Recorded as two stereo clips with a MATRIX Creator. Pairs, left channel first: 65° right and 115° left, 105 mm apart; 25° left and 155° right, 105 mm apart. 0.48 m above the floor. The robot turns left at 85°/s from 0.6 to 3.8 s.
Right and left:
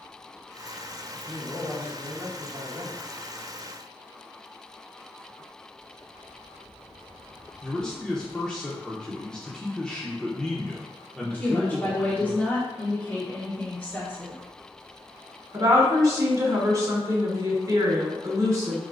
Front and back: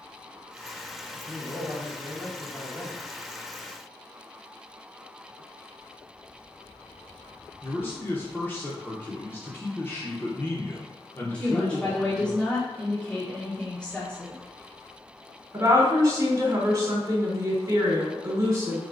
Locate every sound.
1.1 s a man speaking: 95° right, 1.0 m; by 3.0 s 110° left, 1.0 m
7.6 s a man speaking: 5° left, 0.7 m
11.3 s a woman speaking: 35° right, 0.8 m
15.5 s a woman speaking: 155° left, 1.3 m